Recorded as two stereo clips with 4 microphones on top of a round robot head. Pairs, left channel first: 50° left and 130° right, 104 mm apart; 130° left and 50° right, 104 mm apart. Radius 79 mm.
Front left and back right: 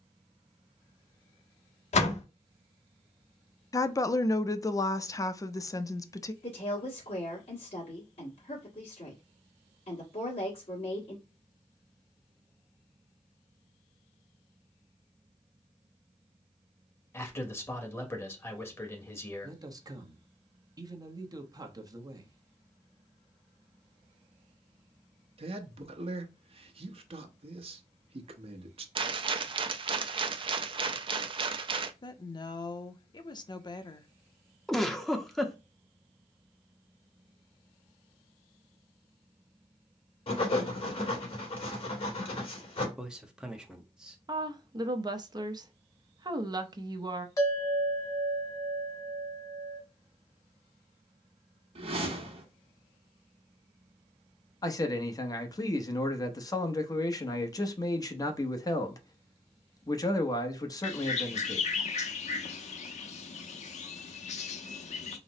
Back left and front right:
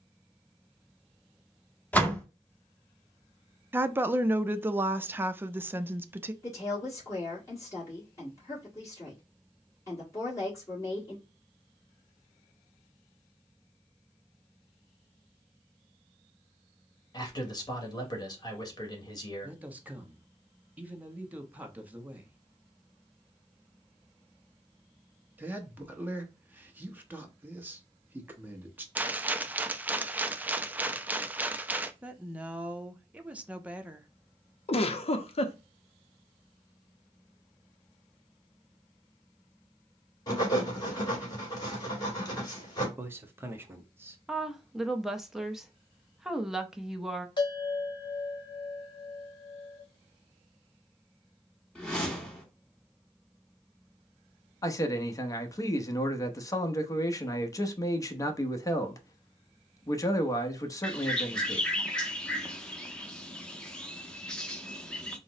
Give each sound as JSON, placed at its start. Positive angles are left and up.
{"t": 1.9, "sound": "a door slam", "azimuth_deg": 55, "distance_m": 0.9}
{"t": 3.7, "sound": "a woman speaking", "azimuth_deg": 10, "distance_m": 0.5}
{"t": 6.4, "sound": "a woman speaking", "azimuth_deg": 70, "distance_m": 1.6}
{"t": 17.1, "sound": "a man speaking", "azimuth_deg": 105, "distance_m": 1.5}
{"t": 19.4, "sound": "a man speaking", "azimuth_deg": -115, "distance_m": 1.0}
{"t": 25.4, "sound": "a man speaking", "azimuth_deg": -120, "distance_m": 1.0}
{"t": 28.9, "sound": "a rattle", "azimuth_deg": -120, "distance_m": 0.6}
{"t": 32.0, "sound": "a woman speaking", "azimuth_deg": 25, "distance_m": 0.7}
{"t": 34.7, "sound": "a giggle", "azimuth_deg": 135, "distance_m": 0.6}
{"t": 40.3, "sound": "writing", "azimuth_deg": 80, "distance_m": 2.0}
{"t": 43.0, "sound": "a man speaking", "azimuth_deg": -55, "distance_m": 0.7}
{"t": 44.3, "sound": "a woman speaking", "azimuth_deg": -135, "distance_m": 0.8}
{"t": 47.4, "sound": "a bell", "azimuth_deg": 100, "distance_m": 1.5}
{"t": 51.8, "sound": "a whoosh", "azimuth_deg": -150, "distance_m": 1.5}
{"t": 54.6, "sound": "a man speaking", "azimuth_deg": 85, "distance_m": 0.9}
{"t": 60.8, "sound": "a bird", "azimuth_deg": 50, "distance_m": 0.7}